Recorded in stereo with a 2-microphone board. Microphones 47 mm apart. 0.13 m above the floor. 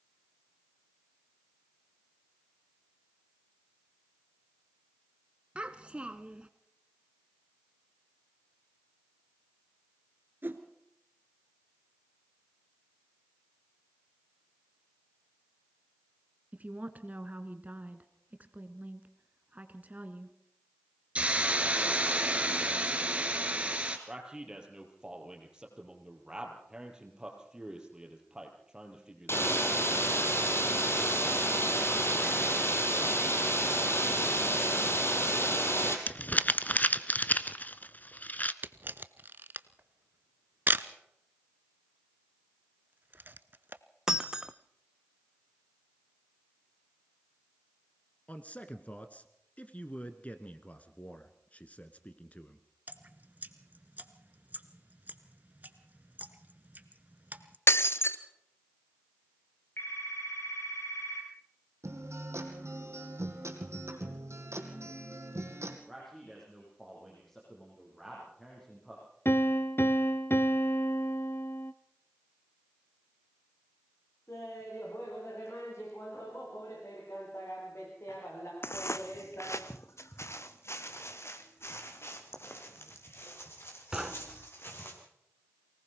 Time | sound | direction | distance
5.5 | a child speaking | 25° right (ahead or behind) | 0.8 m
10.4 | a whoosh | 45° right (ahead or behind) | 1.6 m
16.5 | a woman speaking | 35° right (ahead or behind) | 1.6 m
21.1 | a hiss | 25° right (ahead or behind) | 1.8 m
24.1 | a man speaking | 15° right (ahead or behind) | 3.5 m
29.3 | a hiss | 60° left (ahead or behind) | 2 m
36.1 | crumpling | 40° left (ahead or behind) | 0.6 m
38.6 | a camera shutter | 45° right (ahead or behind) | 0.6 m
44.1 | breaking glass | 15° right (ahead or behind) | 0.7 m
48.3 | a man speaking | 30° left (ahead or behind) | 1.4 m
52.9 | dripping | 40° right (ahead or behind) | 1.0 m
57.7 | breaking glass | 65° left (ahead or behind) | 0.5 m
59.8 | a phone ringing | 55° left (ahead or behind) | 7 m
61.8 | a guitar | 80° right | 2.5 m
65.9 | a man speaking | 5° left (ahead or behind) | 5.5 m
69.2 | a piano | 60° left (ahead or behind) | 0.7 m
74.3 | laughter | 75° left (ahead or behind) | 7 m
78.6 | footsteps | 55° left (ahead or behind) | 0.5 m
83.9 | knocking | 15° right (ahead or behind) | 0.8 m